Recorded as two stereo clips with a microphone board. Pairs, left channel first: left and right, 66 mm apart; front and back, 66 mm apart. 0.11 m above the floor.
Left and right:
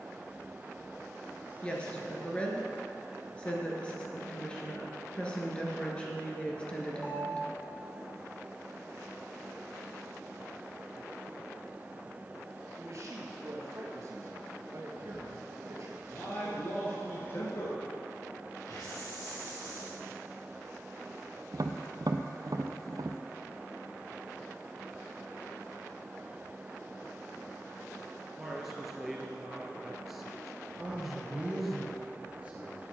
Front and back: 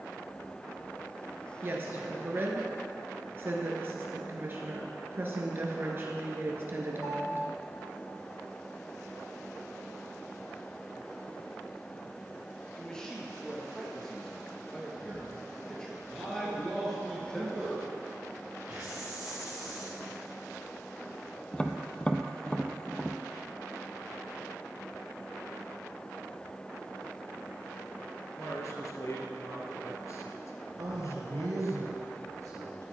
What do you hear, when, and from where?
1.6 s a woman speaking: 150° left, 1.8 m
6.9 s a ringtone: 25° left, 4.5 m
12.8 s a man speaking: 75° right, 1.8 m
16.1 s a man speaking: 85° left, 2 m
18.7 s a hiss: 125° left, 3 m
21.5 s tapping: 75° right, 0.7 m
28.4 s a man speaking: 5° right, 2 m
30.8 s a man speaking: 160° right, 3 m